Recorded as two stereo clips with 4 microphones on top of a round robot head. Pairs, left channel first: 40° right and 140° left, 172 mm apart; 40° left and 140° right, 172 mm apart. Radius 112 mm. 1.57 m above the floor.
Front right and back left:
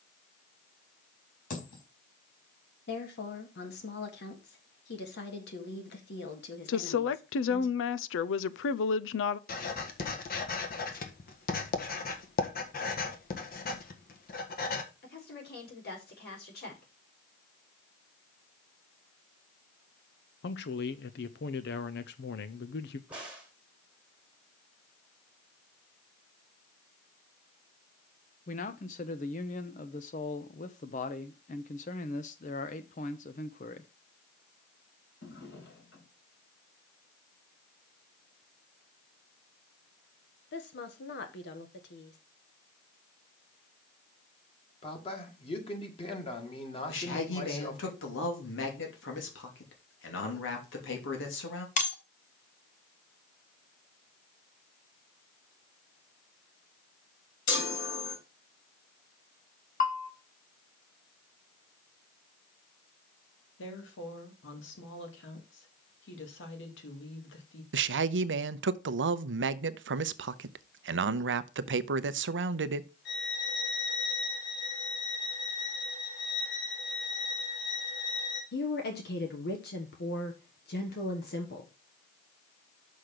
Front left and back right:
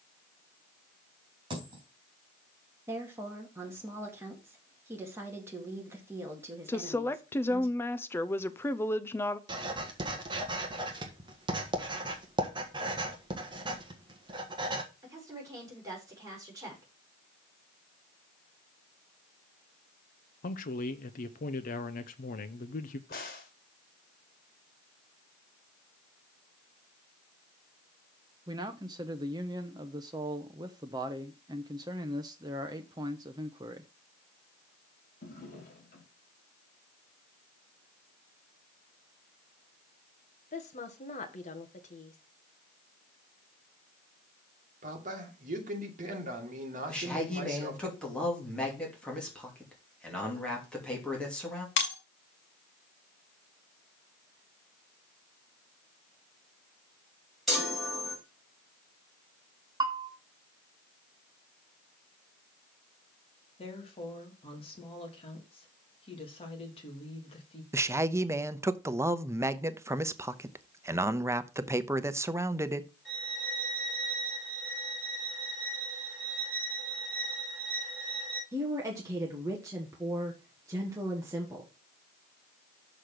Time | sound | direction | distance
1.5 | a dropped coin | 75° right | 3.5 m
2.9 | a woman speaking | 65° right | 1.9 m
6.7 | a woman speaking | 40° right | 0.6 m
9.5 | writing | 75° right | 1.5 m
15.0 | a woman speaking | 70° right | 4.5 m
20.4 | a man speaking | 5° right | 0.6 m
23.1 | a crack | 60° left | 1.7 m
28.5 | a man speaking | 75° right | 0.7 m
35.2 | a drawer | 10° right | 3 m
40.5 | a woman speaking | 15° right | 1.6 m
44.8 | a man speaking | 95° right | 2 m
46.9 | a man speaking | 45° right | 2.5 m
51.8 | breaking glass | 15° left | 2.5 m
57.5 | a chime | 50° right | 5 m
59.8 | a bell | 75° right | 1.4 m
63.6 | a woman speaking | 20° right | 2.5 m
67.7 | a man speaking | 145° left | 0.7 m
73.0 | a violin | 45° right | 5.5 m
78.5 | a woman speaking | 70° right | 1.4 m